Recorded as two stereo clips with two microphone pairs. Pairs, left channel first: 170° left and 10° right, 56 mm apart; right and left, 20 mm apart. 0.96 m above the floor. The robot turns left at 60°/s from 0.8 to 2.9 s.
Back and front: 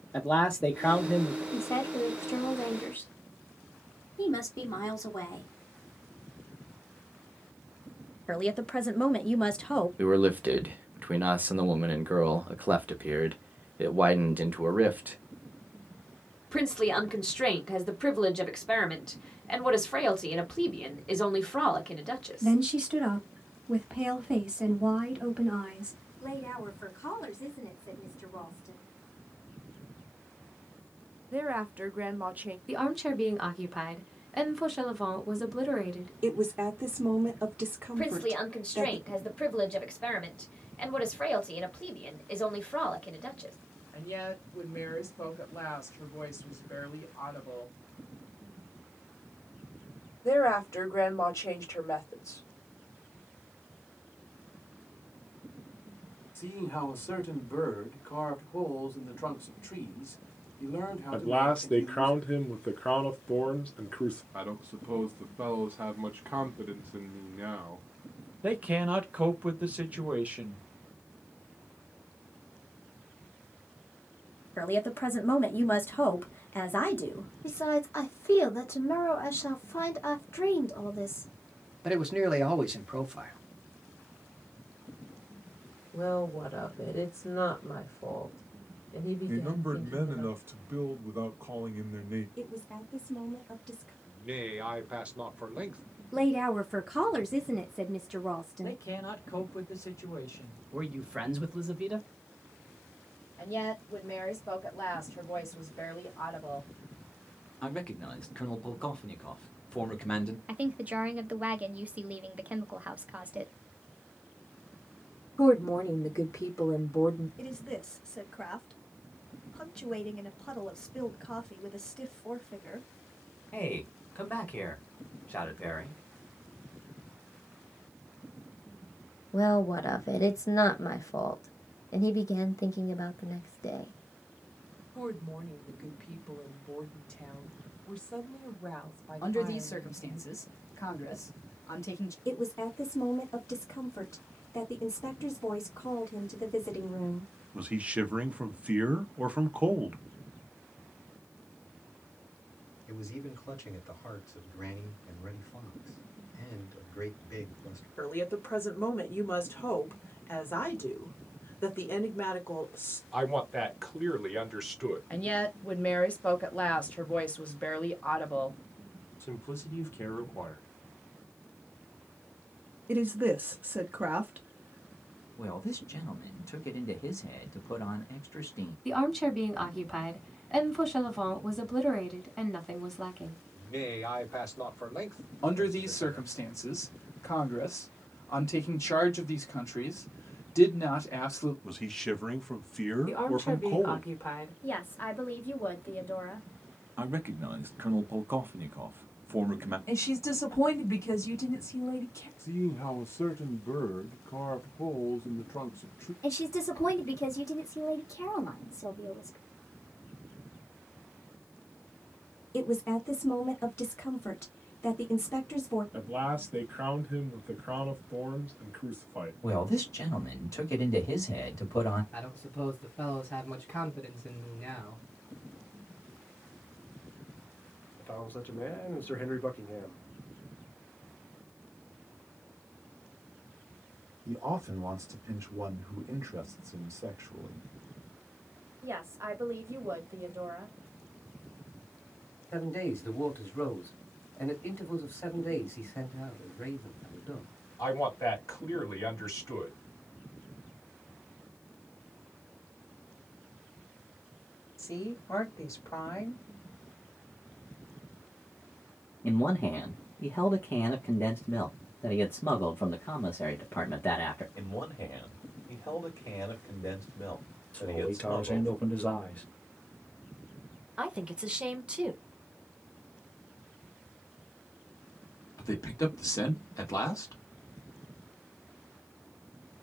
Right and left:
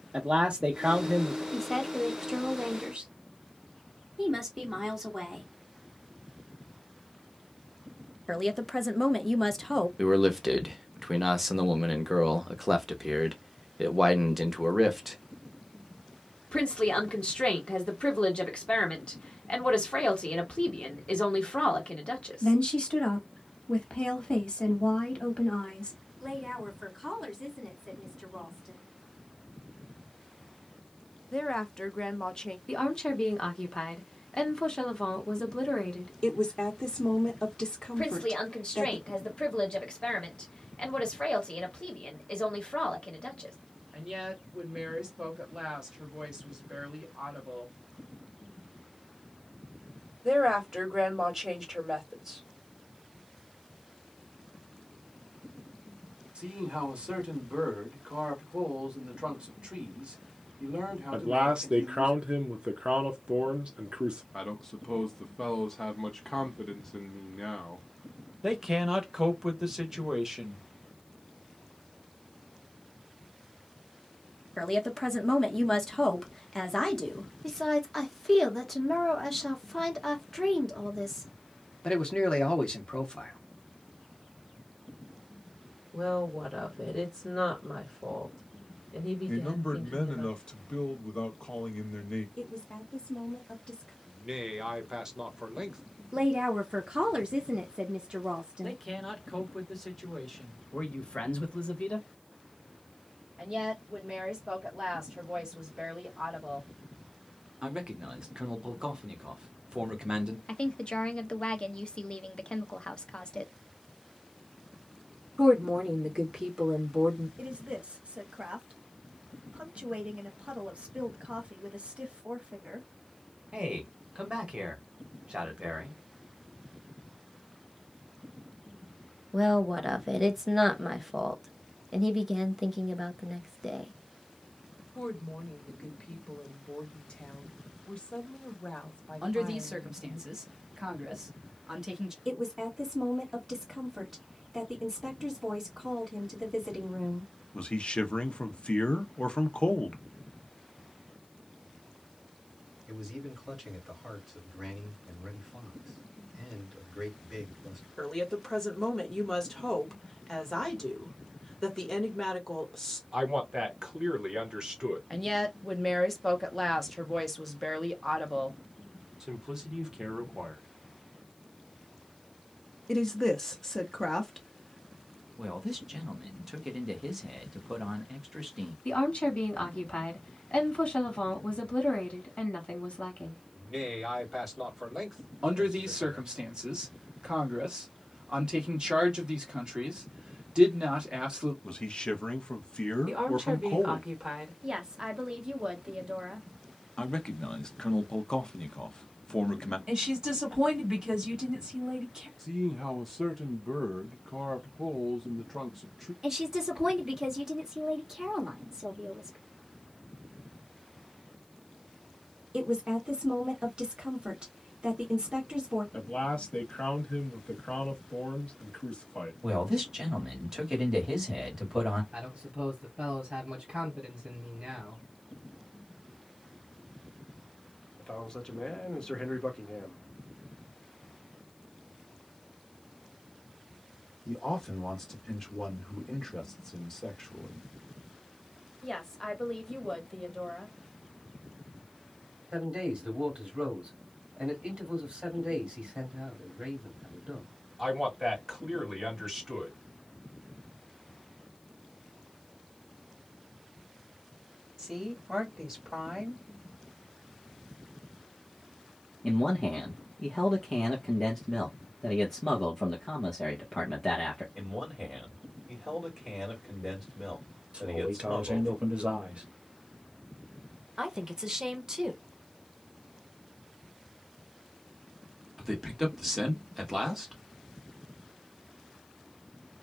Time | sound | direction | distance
0.1 | a man speaking | 110° left | 0.6 m
1.5 | a woman speaking | 160° right | 0.9 m
4.2 | a woman speaking | 165° left | 1.7 m
8.3 | a woman speaking | 150° right | 0.5 m
10.0 | a man speaking | 15° left | 0.7 m
16.5 | a woman speaking | 115° right | 1.2 m
22.4 | a woman speaking | 85° right | 1.2 m
26.2 | a woman speaking | straight behind | 2.0 m
31.3 | a woman speaking | 55° right | 0.5 m
32.7 | a woman speaking | 100° right | 1.0 m
36.2 | a woman speaking | 60° right | 1.0 m
38.0 | a woman speaking | 120° right | 1.3 m
43.9 | a woman speaking | 145° left | 1.2 m
50.2 | a woman speaking | 165° left | 1.9 m
56.4 | a man speaking | 125° left | 1.4 m
61.1 | a man speaking | 100° left | 0.6 m
64.3 | a man speaking | 20° right | 0.6 m
68.4 | a man speaking | 35° left | 0.8 m
74.6 | a woman speaking | 155° right | 1.1 m
77.4 | a woman speaking | 165° right | 1.2 m
81.8 | a man speaking | 85° right | 0.9 m
85.9 | a woman speaking | 160° right | 1.2 m
89.3 | a man speaking | 55° right | 0.9 m
92.4 | a woman speaking | 110° right | 1.0 m
94.1 | a man speaking | 45° left | 0.7 m
96.1 | a woman speaking | 75° left | 0.5 m
98.6 | a man speaking | 170° right | 1.3 m
100.7 | a man speaking | 85° right | 1.0 m
103.4 | a woman speaking | 150° left | 1.4 m
107.6 | a man speaking | 105° left | 0.9 m
110.5 | a woman speaking | 70° right | 0.7 m
115.4 | a woman speaking | 155° left | 1.5 m
117.4 | a woman speaking | 90° left | 1.0 m
123.5 | a man speaking | 110° left | 1.3 m
129.3 | a woman speaking | 175° left | 0.7 m
134.9 | a woman speaking | 120° right | 1.3 m
139.2 | a man speaking | 160° left | 0.9 m
142.2 | a woman speaking | straight behind | 1.7 m
147.5 | a man speaking | 75° right | 0.7 m
152.9 | a man speaking | 170° left | 2 m
158.0 | a woman speaking | 150° right | 1.3 m
163.1 | a man speaking | 75° left | 1.1 m
165.1 | a woman speaking | 160° right | 0.7 m
169.2 | a man speaking | 150° left | 1.2 m
172.9 | a woman speaking | 35° right | 0.6 m
175.4 | a man speaking | 170° left | 0.9 m
178.8 | a woman speaking | 105° right | 1.6 m
183.5 | a man speaking | 175° left | 1.9 m
185.4 | a man speaking | 140° left | 1.5 m
191.6 | a man speaking | 110° right | 0.7 m
193.1 | a woman speaking | 125° left | 1.5 m
194.6 | a woman speaking | 130° left | 0.9 m
197.0 | a man speaking | 45° right | 0.6 m
199.9 | a woman speaking | 145° left | 1.8 m
202.4 | a man speaking | 170° right | 0.5 m
206.2 | a woman speaking | 155° left | 1.7 m
212.5 | a woman speaking | 130° left | 1.2 m
215.9 | a man speaking | 65° right | 1.0 m
219.4 | a man speaking | 155° left | 2.0 m
222.1 | a man speaking | 110° left | 2 m
228.0 | a man speaking | 140° right | 1.1 m
234.2 | a man speaking | 25° right | 0.8 m
238.8 | a woman speaking | 15° right | 1.1 m
242.5 | a man speaking | 125° left | 1.8 m
247.8 | a man speaking | 170° left | 2 m
254.8 | a woman speaking | 155° left | 1.9 m
259.2 | a man speaking | 165° right | 0.9 m
264.5 | a man speaking | 170° left | 1.9 m
267.7 | a man speaking | 105° left | 1.0 m
271.0 | a woman speaking | 50° left | 0.7 m
275.6 | a man speaking | 175° left | 1.5 m